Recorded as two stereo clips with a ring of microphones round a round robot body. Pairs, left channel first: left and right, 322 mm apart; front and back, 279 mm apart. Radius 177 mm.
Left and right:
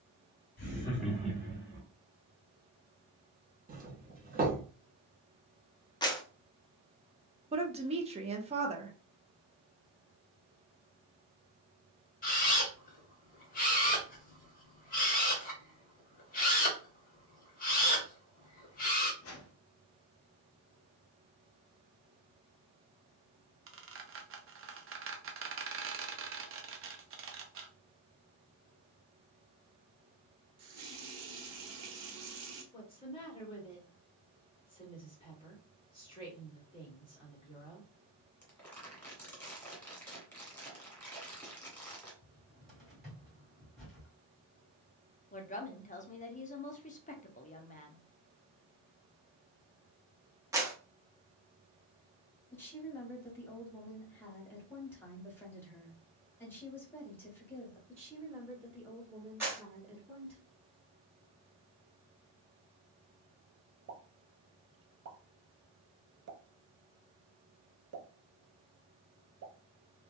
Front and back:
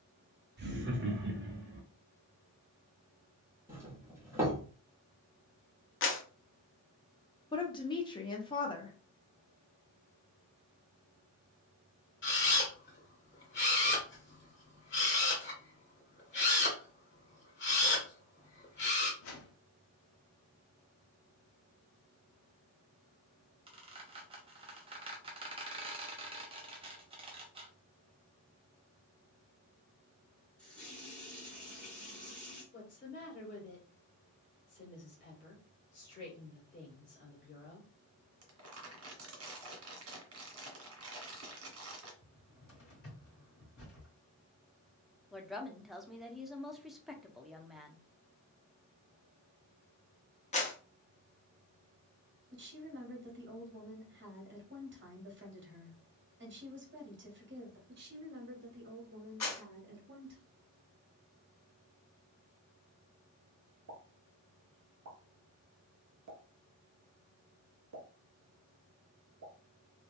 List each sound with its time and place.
0.6 s laughter: 140° left, 1.0 m; by 1.8 s 125° right, 1.2 m
3.7 s a doorbell: 110° right, 1.2 m
6.0 s a clap: 20° left, 0.7 m
7.5 s a woman speaking: 50° right, 0.7 m
12.2 s a camera shutter: 35° left, 1.6 m
19.2 s a whoosh: 40° left, 0.8 m
23.7 s a squeak: 115° right, 0.7 m
30.6 s a running tap: 85° right, 1.1 m
32.7 s a woman speaking: 25° left, 1.6 m
38.4 s crumpling: 170° left, 1.5 m
42.2 s a cupboard door: straight ahead, 1.9 m
45.3 s a woman speaking: 90° left, 0.7 m
50.5 s a clap: 20° right, 0.9 m
52.5 s a woman speaking: 170° left, 1.3 m
57.9 s a woman speaking: 170° right, 1.1 m
59.4 s a clap: 10° right, 1.8 m
63.9 s a pop: 135° right, 0.6 m